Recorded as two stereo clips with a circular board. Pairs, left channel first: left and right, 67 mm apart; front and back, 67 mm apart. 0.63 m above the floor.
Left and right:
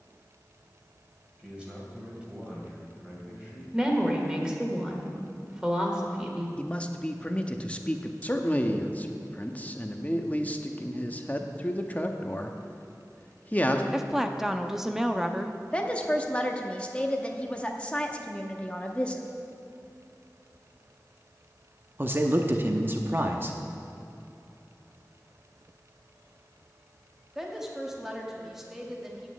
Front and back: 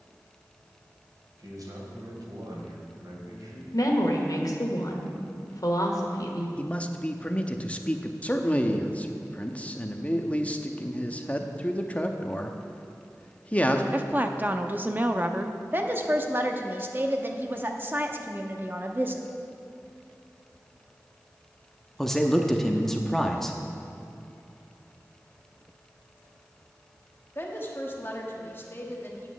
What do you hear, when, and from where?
1.4 s a man speaking: 165° right, 3 m
3.7 s a woman speaking: 15° right, 1.6 m
6.6 s a man speaking: 40° left, 0.6 m
8.2 s a man speaking: 45° left, 0.7 m
13.9 s a woman speaking: 165° right, 0.5 m
15.7 s a woman speaking: 150° left, 0.8 m
22.0 s a man speaking: 80° right, 0.7 m
27.4 s a woman speaking: 10° right, 1.3 m